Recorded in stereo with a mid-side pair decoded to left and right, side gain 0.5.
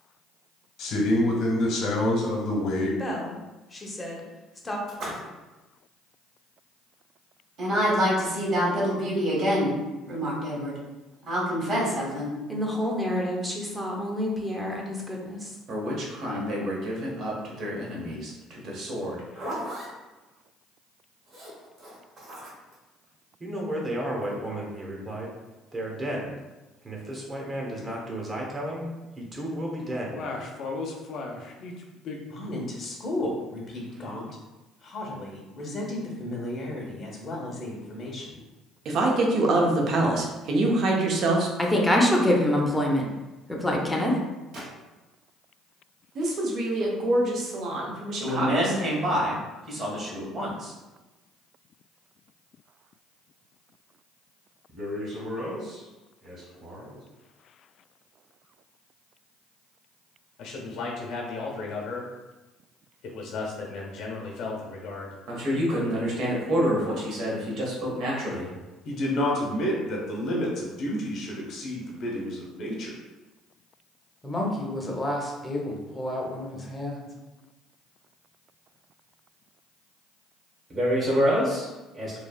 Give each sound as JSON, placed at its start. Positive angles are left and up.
{"t": 0.8, "sound": "a man speaking", "azimuth_deg": 70, "distance_m": 1.1}
{"t": 3.0, "sound": "a woman speaking", "azimuth_deg": 20, "distance_m": 0.7}
{"t": 4.9, "sound": "a splash", "azimuth_deg": -65, "distance_m": 1.3}
{"t": 7.6, "sound": "a woman speaking", "azimuth_deg": -55, "distance_m": 1.4}
{"t": 12.5, "sound": "a woman speaking", "azimuth_deg": -10, "distance_m": 0.7}
{"t": 15.7, "sound": "a man speaking", "azimuth_deg": -60, "distance_m": 1.0}
{"t": 19.4, "sound": "a zipper", "azimuth_deg": -50, "distance_m": 1.6}
{"t": 23.4, "sound": "a man speaking", "azimuth_deg": -25, "distance_m": 0.8}
{"t": 30.1, "sound": "a man speaking", "azimuth_deg": 60, "distance_m": 0.5}
{"t": 32.3, "sound": "a woman speaking", "azimuth_deg": 45, "distance_m": 0.7}
{"t": 38.9, "sound": "a woman speaking", "azimuth_deg": -60, "distance_m": 0.6}
{"t": 41.6, "sound": "a woman speaking", "azimuth_deg": 5, "distance_m": 0.6}
{"t": 44.5, "sound": "a gunshot", "azimuth_deg": -65, "distance_m": 1.5}
{"t": 46.1, "sound": "a woman speaking", "azimuth_deg": -60, "distance_m": 0.8}
{"t": 48.2, "sound": "a man speaking", "azimuth_deg": -45, "distance_m": 1.5}
{"t": 54.7, "sound": "a man speaking", "azimuth_deg": -55, "distance_m": 1.8}
{"t": 60.4, "sound": "a man speaking", "azimuth_deg": 70, "distance_m": 0.9}
{"t": 65.3, "sound": "a man speaking", "azimuth_deg": -65, "distance_m": 1.0}
{"t": 68.8, "sound": "a man speaking", "azimuth_deg": 55, "distance_m": 1.0}
{"t": 74.2, "sound": "a woman speaking", "azimuth_deg": 15, "distance_m": 0.8}
{"t": 80.7, "sound": "a man speaking", "azimuth_deg": -40, "distance_m": 1.1}